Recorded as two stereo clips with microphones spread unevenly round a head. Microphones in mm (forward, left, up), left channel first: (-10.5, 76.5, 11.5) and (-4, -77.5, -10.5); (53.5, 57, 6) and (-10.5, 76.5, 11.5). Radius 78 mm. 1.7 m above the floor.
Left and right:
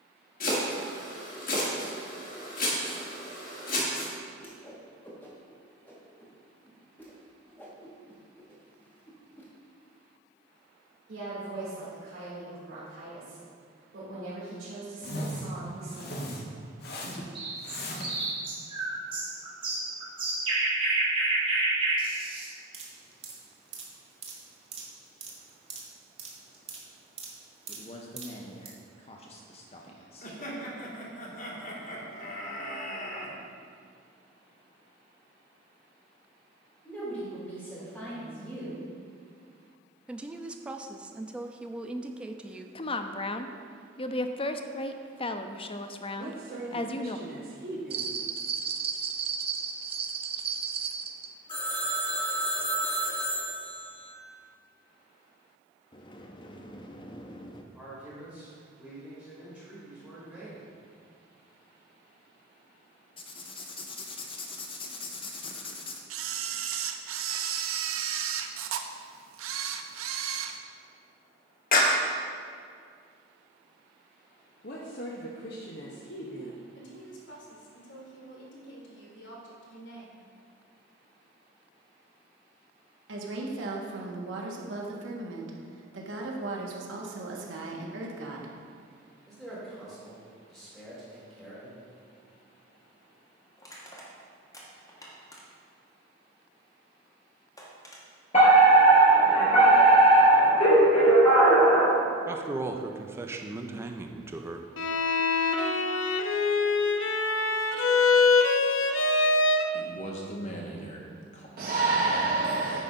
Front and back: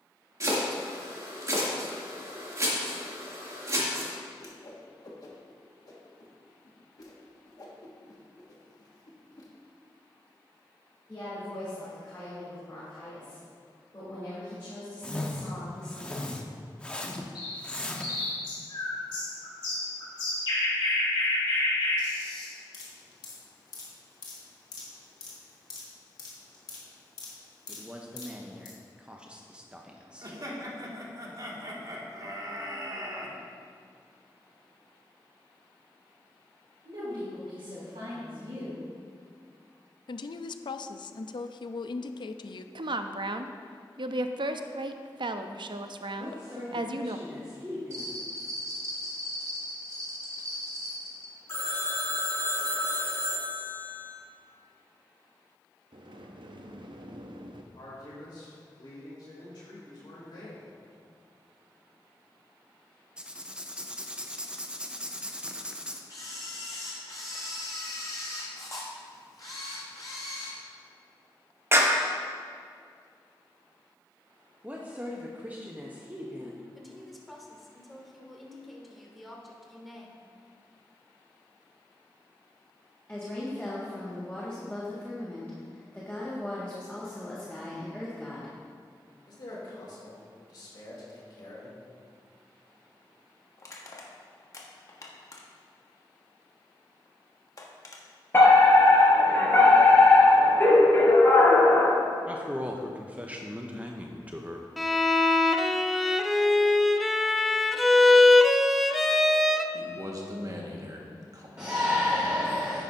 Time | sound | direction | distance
0.4 | chopping | 125° left | 2.5 m
4.4 | a whoosh | 15° left | 1.6 m
11.1 | a woman speaking | 80° right | 3 m
15.0 | a whoosh | 60° left | 1.1 m
17.4 | a bird | 25° right | 2 m
22.7 | dripping | 35° right | 1.5 m
27.7 | a man speaking | 100° left | 0.7 m
30.2 | laughter | 130° left | 2.0 m
36.8 | a woman speaking | 175° left | 3 m
40.1 | a woman speaking | straight ahead | 0.5 m
42.8 | a woman speaking | 155° left | 0.5 m
46.2 | a woman speaking | 125° right | 1.3 m
47.9 | a bell | 145° right | 0.6 m
51.5 | a phone ringing | 35° left | 3 m
55.9 | a sliding door | 155° left | 0.6 m
57.7 | a man speaking | 5° right | 3 m
63.2 | writing | 100° left | 0.8 m
66.1 | a camera shutter | 90° right | 0.6 m
71.7 | a clap | 115° left | 1.2 m
74.6 | a woman speaking | 95° left | 0.9 m
76.8 | a woman speaking | 70° left | 2.0 m
83.1 | a woman speaking | 100° right | 1.5 m
89.3 | a man speaking | 5° left | 2.5 m
93.6 | crushing | 25° left | 1.4 m
98.3 | a fire alarm | 35° left | 3 m
102.3 | a man speaking | 165° right | 0.5 m
104.8 | a violin | 75° left | 0.6 m
109.7 | a man speaking | 135° left | 1.5 m
111.6 | a shout | 125° right | 1.0 m